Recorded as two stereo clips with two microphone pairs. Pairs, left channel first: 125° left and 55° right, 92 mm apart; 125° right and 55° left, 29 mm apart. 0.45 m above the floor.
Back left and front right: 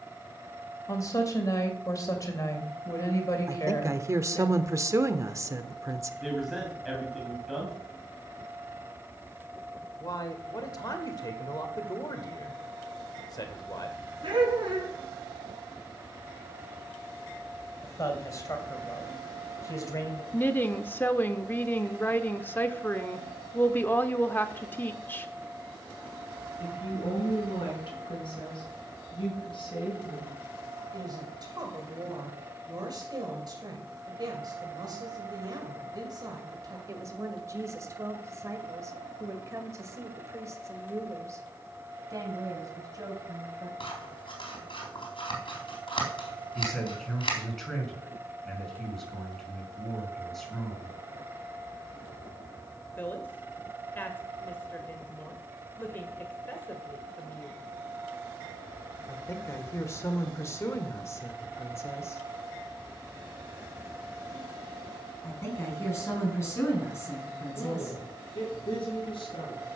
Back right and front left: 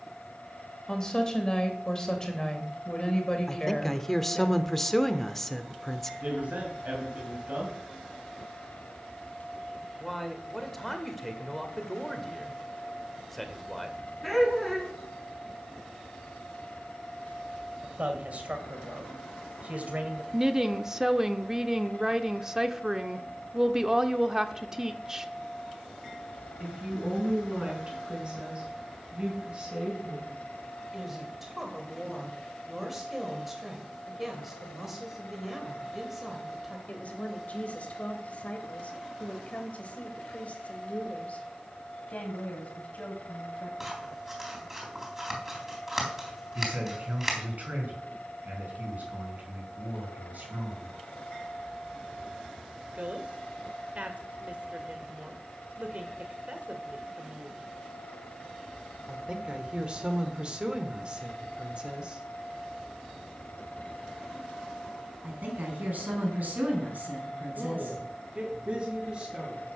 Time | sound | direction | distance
0.9 | a woman speaking | 170° left | 2.5 m
3.5 | a woman speaking | 50° right | 1.0 m
6.2 | a man speaking | 35° left | 3.5 m
10.0 | a man speaking | 150° left | 1.8 m
14.2 | laughter | 30° right | 5.5 m
17.8 | a man speaking | 80° left | 2.5 m
20.3 | a woman speaking | 90° left | 0.9 m
26.6 | a woman speaking | 105° left | 5.5 m
30.9 | a woman speaking | 25° right | 2.5 m
36.9 | a woman speaking | 105° right | 2 m
42.1 | a woman speaking | 100° right | 3.5 m
43.8 | scissors | 130° left | 3.5 m
46.5 | a man speaking | 40° left | 5.5 m
53.0 | a woman speaking | 65° left | 1.4 m
59.1 | a woman speaking | 85° left | 1.4 m
65.2 | a woman speaking | 65° left | 4.5 m
67.5 | a man speaking | 105° left | 7.5 m